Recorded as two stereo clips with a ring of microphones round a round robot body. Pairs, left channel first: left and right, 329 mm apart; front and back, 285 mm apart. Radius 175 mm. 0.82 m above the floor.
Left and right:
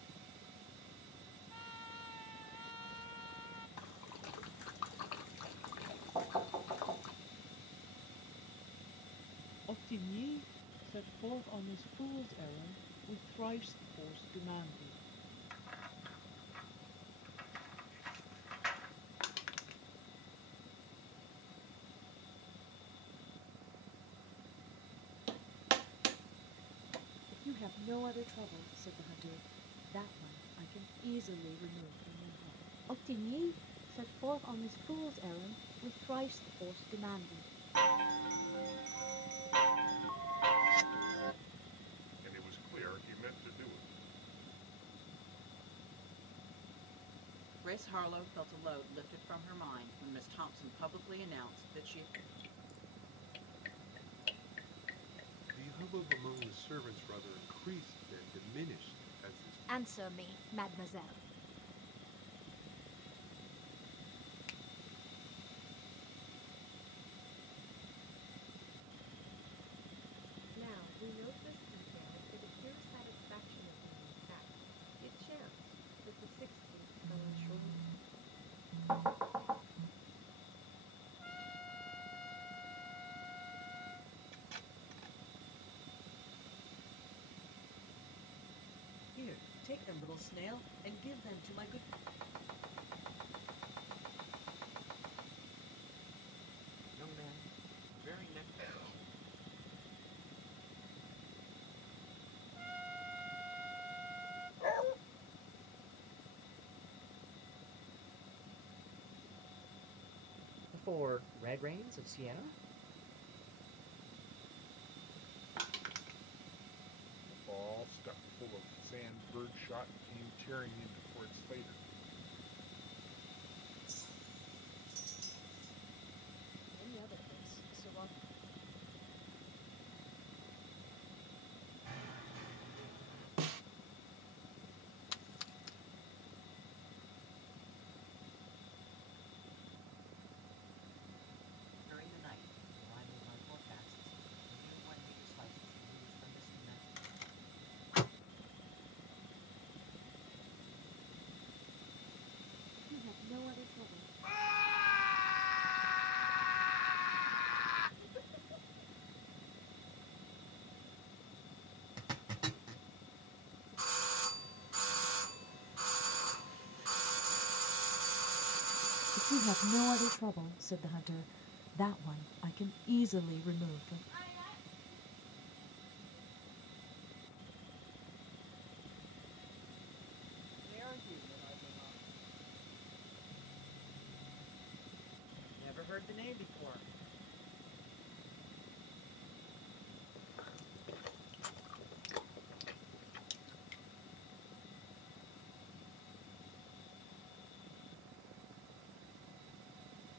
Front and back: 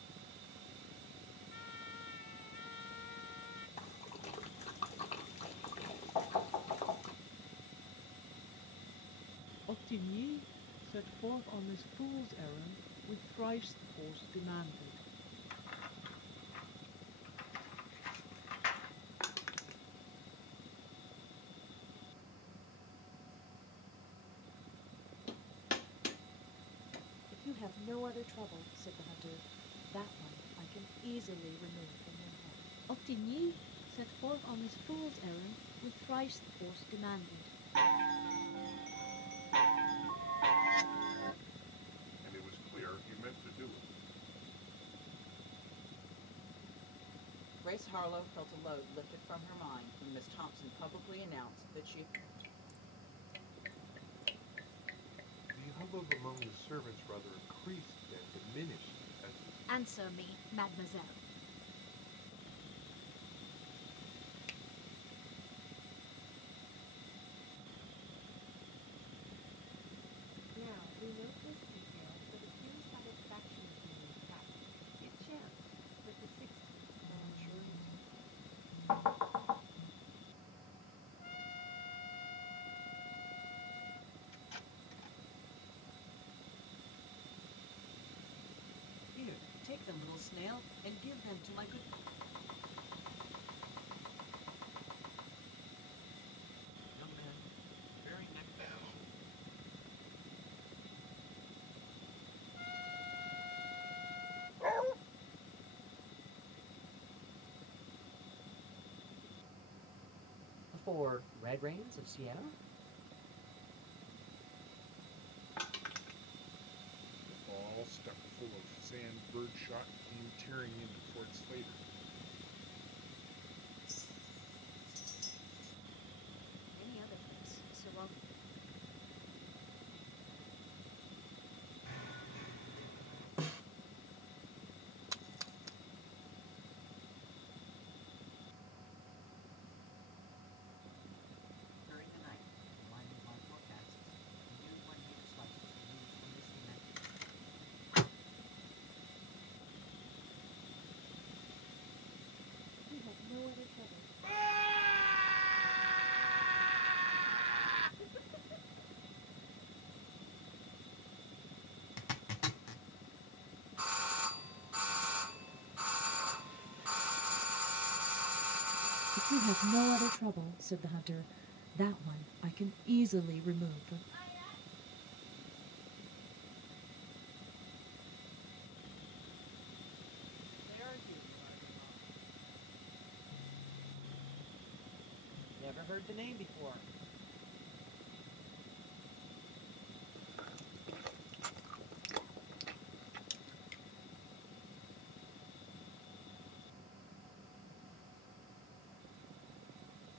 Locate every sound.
1.5 s a trumpet: 65° right, 1.7 m
3.8 s a splash: 60° left, 0.5 m
6.2 s knocking: 10° right, 0.8 m
9.7 s a woman speaking: 30° left, 0.8 m
15.5 s keys jangling: straight ahead, 0.8 m
19.2 s crushing: 80° left, 0.7 m
25.3 s hammering: 70° right, 0.7 m
27.3 s a woman speaking: 90° right, 0.7 m
32.9 s a woman speaking: 15° right, 0.8 m
37.8 s a chime: 130° right, 0.8 m
42.2 s a man speaking: 95° right, 1.2 m
47.6 s a woman speaking: 70° right, 1.2 m
52.1 s dripping: 100° left, 1.2 m
55.5 s a man speaking: 80° right, 0.9 m
59.7 s a woman speaking: straight ahead, 0.7 m
64.5 s a finger snap: 70° left, 0.6 m
70.5 s a woman speaking: 125° right, 0.9 m
76.9 s a phone buzzing: 40° right, 0.8 m
78.9 s knocking: 5° right, 0.6 m
81.2 s a trumpet: 5° left, 0.7 m
84.3 s tape being pulled: 60° right, 1.8 m
89.2 s a man speaking: 25° left, 1.5 m
91.9 s chopping: 55° right, 1.6 m
97.0 s a man speaking: 10° right, 1.2 m
98.6 s whispering: 130° right, 0.9 m
102.5 s a trumpet: 5° right, 0.5 m
104.6 s a dog barking: 95° left, 1.1 m
110.7 s a man speaking: 130° right, 0.8 m
115.6 s crushing: 85° right, 1.7 m
117.3 s a man speaking: 170° left, 0.8 m
123.9 s a clink: 50° right, 1.7 m
126.7 s a woman speaking: 15° left, 0.8 m
131.8 s knocking: 60° right, 1.6 m
133.4 s a snare drum: 100° right, 0.8 m
135.1 s a splash: 105° left, 0.7 m
141.9 s a man speaking: 85° right, 1.5 m
147.0 s a rattle: 45° left, 1.7 m
152.8 s a woman speaking: 130° right, 0.5 m
154.2 s a scream: 110° left, 1.2 m
158.0 s a giggle: 50° left, 0.7 m
162.0 s a zipper: 15° right, 0.6 m
163.8 s a doorbell: 100° right, 1.2 m
169.2 s a woman speaking: 165° left, 0.9 m
174.1 s a child speaking: 110° right, 0.8 m
180.6 s a woman speaking: 20° right, 1.1 m
183.1 s a phone buzzing: 15° left, 0.5 m
185.6 s a man speaking: 120° left, 0.8 m
190.2 s chewing: 140° left, 0.6 m
193.3 s a crack: 60° left, 0.8 m